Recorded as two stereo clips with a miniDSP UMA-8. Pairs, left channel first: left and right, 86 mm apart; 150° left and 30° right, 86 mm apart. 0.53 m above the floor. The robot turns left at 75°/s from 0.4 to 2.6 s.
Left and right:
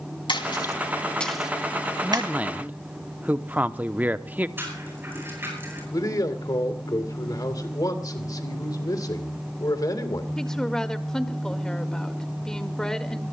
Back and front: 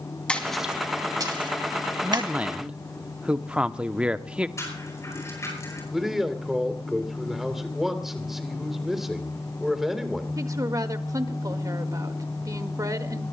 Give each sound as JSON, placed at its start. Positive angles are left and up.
{"t": 0.3, "sound": "a splash", "azimuth_deg": 70, "distance_m": 3.0}
{"t": 2.0, "sound": "a man speaking", "azimuth_deg": -40, "distance_m": 0.8}
{"t": 4.6, "sound": "a rattle", "azimuth_deg": -155, "distance_m": 10.0}
{"t": 5.9, "sound": "a man speaking", "azimuth_deg": 55, "distance_m": 2.5}
{"t": 10.4, "sound": "a woman speaking", "azimuth_deg": 10, "distance_m": 1.8}